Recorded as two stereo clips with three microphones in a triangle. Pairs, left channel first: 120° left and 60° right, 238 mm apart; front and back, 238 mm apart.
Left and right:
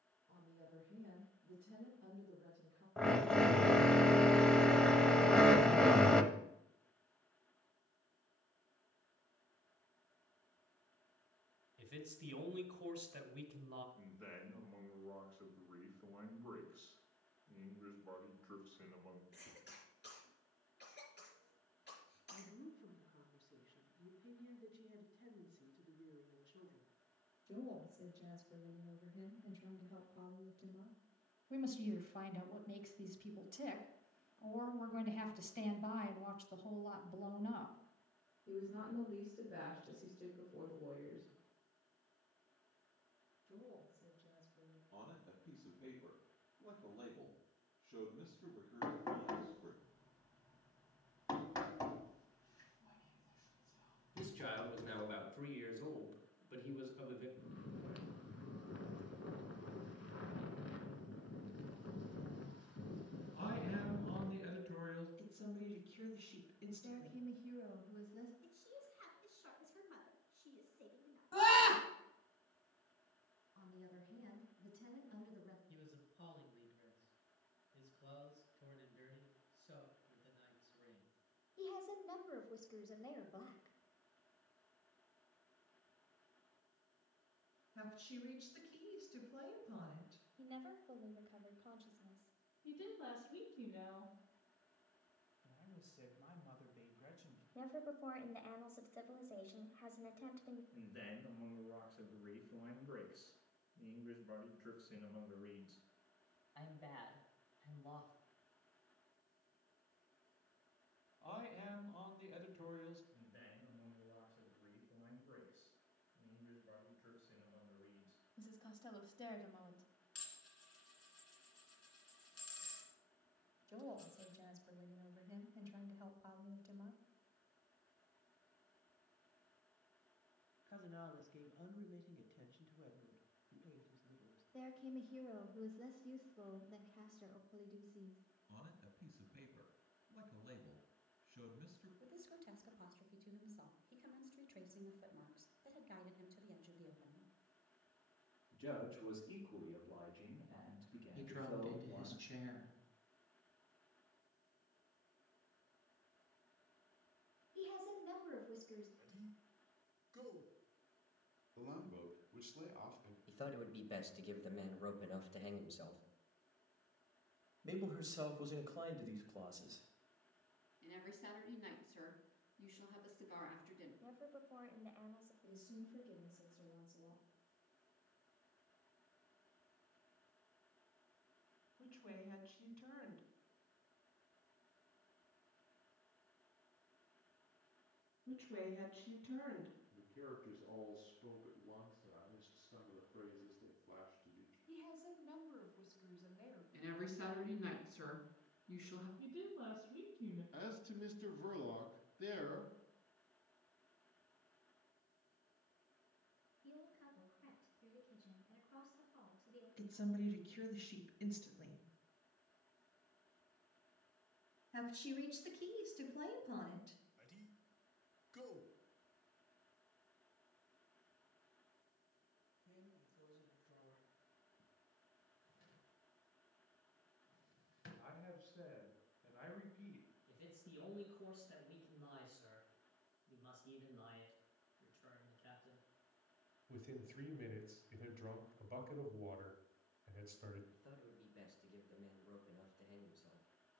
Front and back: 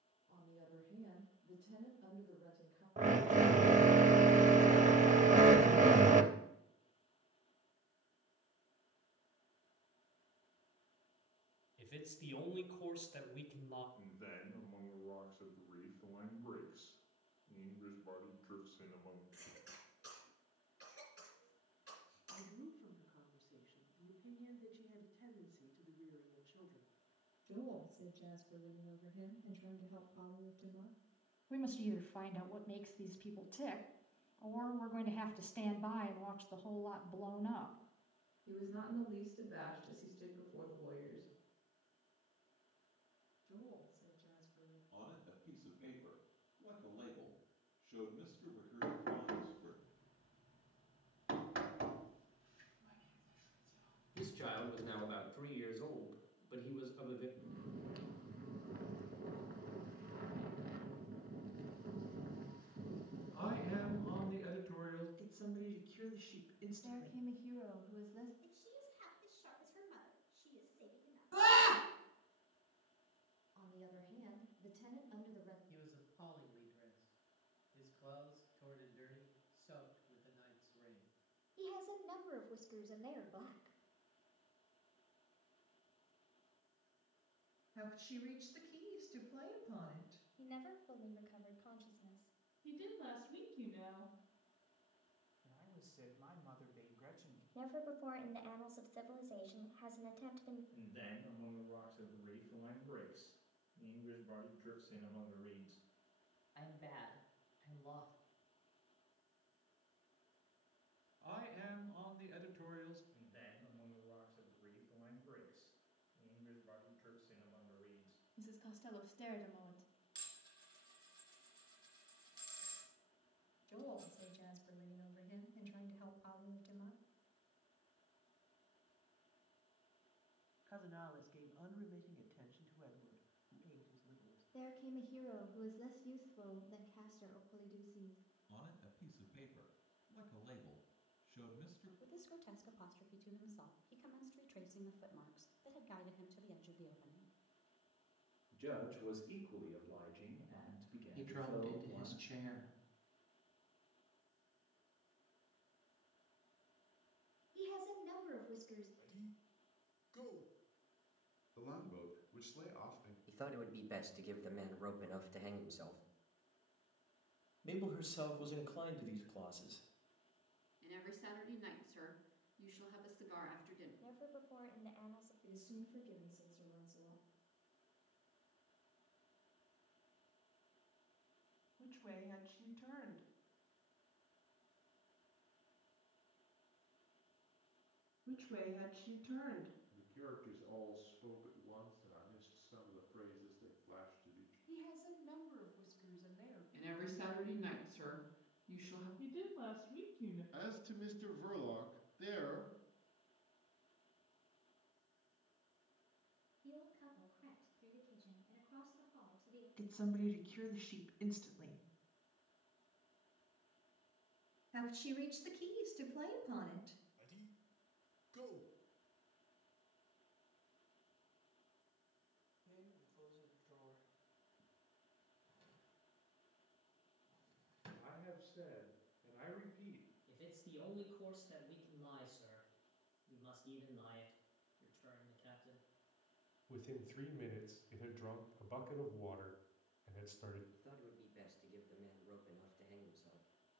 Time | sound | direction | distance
0.3 | a woman speaking | 140° left | 3.5 m
3.0 | a drill | 155° right | 0.5 m
11.8 | a man speaking | 30° right | 1.4 m
13.9 | a man speaking | 45° left | 1.5 m
19.3 | a cough | 165° left | 4 m
22.3 | a woman speaking | 145° left | 1.9 m
27.5 | a woman speaking | 170° right | 4.5 m
31.5 | a woman speaking | 80° left | 1.3 m
38.5 | a woman speaking | 175° left | 3 m
43.5 | a woman speaking | 175° right | 4.5 m
44.9 | a man speaking | 145° left | 4.5 m
48.8 | knocking | 170° right | 1.1 m
54.1 | a man speaking | 65° left | 2 m
57.4 | snoring | 130° left | 1.0 m
63.3 | a man speaking | 75° left | 3.5 m
65.2 | a woman speaking | 160° left | 2.5 m
66.8 | a woman speaking | 105° left | 1.9 m
68.4 | a woman speaking | 120° left | 3 m
71.3 | a scream | 175° right | 3 m
73.5 | a woman speaking | 125° left | 2.5 m
75.7 | a man speaking | 75° left | 3.5 m
81.6 | a woman speaking | 160° left | 0.9 m
87.8 | a woman speaking | 105° left | 4 m
90.4 | a woman speaking | 15° right | 1.0 m
92.6 | a woman speaking | 130° left | 4.5 m
95.4 | a man speaking | 125° left | 1.3 m
97.5 | a woman speaking | 175° right | 1.1 m
100.7 | a man speaking | 120° left | 3.5 m
106.5 | a man speaking | 55° left | 2.5 m
111.2 | a man speaking | 175° left | 1.7 m
113.1 | a man speaking | 85° left | 4 m
118.4 | a woman speaking | 55° left | 1.2 m
120.2 | dishes clattering | 105° left | 2.5 m
123.7 | a woman speaking | 15° left | 1.4 m
130.7 | a woman speaking | 100° left | 1.2 m
134.5 | a woman speaking | 35° left | 1.2 m
138.5 | a man speaking | 30° right | 2 m
142.0 | a woman speaking | 45° right | 1.0 m
148.5 | a man speaking | 150° left | 4.5 m
151.2 | a woman speaking | 140° left | 2.5 m
157.6 | a woman speaking | 140° left | 3.5 m
159.0 | a man speaking | 20° right | 1.3 m
161.6 | a man speaking | 20° right | 1.3 m
163.3 | a man speaking | 120° left | 0.9 m
167.6 | a man speaking | 15° right | 1.1 m
170.8 | a woman speaking | 160° left | 1.9 m
174.0 | a woman speaking | 10° left | 0.9 m
175.4 | a woman speaking | 150° left | 4.5 m
181.8 | a woman speaking | 75° left | 2 m
188.3 | a woman speaking | 175° right | 4.5 m
189.9 | a man speaking | 155° left | 1.6 m
194.7 | a woman speaking | 60° left | 1.6 m
196.7 | a woman speaking | 125° left | 3 m
199.2 | a woman speaking | 105° left | 2.5 m
200.5 | a man speaking | 155° left | 1.4 m
206.6 | a woman speaking | 135° left | 3 m
209.8 | a woman speaking | 80° left | 1.8 m
214.7 | a woman speaking | 145° left | 2 m
217.2 | a man speaking | 150° right | 1.1 m
222.7 | a drawer | 120° left | 1.1 m
228.0 | a man speaking | 130° left | 3.5 m
230.3 | a man speaking | 115° left | 3.5 m
236.7 | a man speaking | 35° right | 1.4 m
240.7 | a man speaking | 135° left | 3.5 m